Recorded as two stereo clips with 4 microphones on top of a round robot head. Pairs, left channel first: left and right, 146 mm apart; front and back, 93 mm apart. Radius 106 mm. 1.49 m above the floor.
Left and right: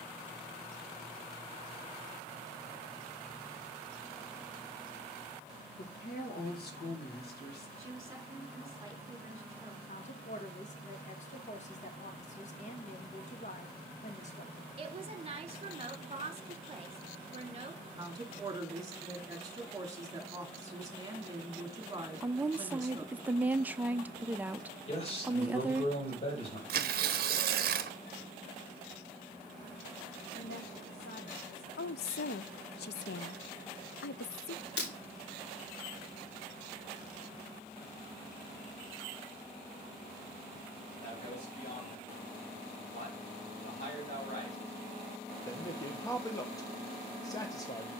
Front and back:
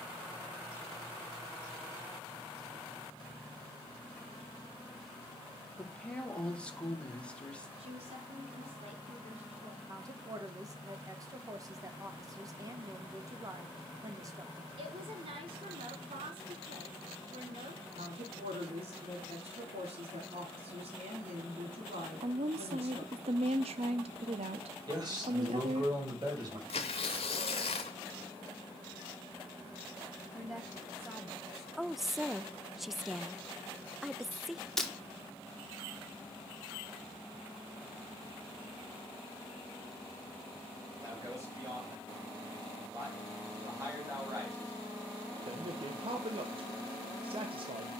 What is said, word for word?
Prepare all schoolmasters. Choose separate and slightly vegetable mounted orderlies like extra horses that officers and men need to ride when instructed. It was a nice remote philosophy place where no mounted orderlies like extra horses that officers and men need to ride. On one side is the man trying to put it out. Yes, on the, the other girl on the bed is not. Oh, sir, she scanned. I beseech you. Then it did pop it up. Satisfied.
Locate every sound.
5.8 s a woman speaking: 80° left, 2.5 m
7.8 s a woman speaking: 160° right, 3.5 m
9.9 s a woman speaking: 130° left, 1.8 m
14.8 s a woman speaking: 140° right, 1.6 m
17.9 s a woman speaking: 155° right, 3 m
22.2 s a woman speaking: 170° right, 0.5 m
24.9 s a man speaking: 135° left, 7 m
26.7 s tearing paper: 50° right, 0.6 m
30.3 s a woman speaking: 95° left, 8 m
31.8 s a woman speaking: 90° left, 0.5 m
34.8 s breaking glass: 85° left, 2.5 m
41.0 s a man speaking: 130° left, 8 m
45.5 s a man speaking: 155° left, 1.3 m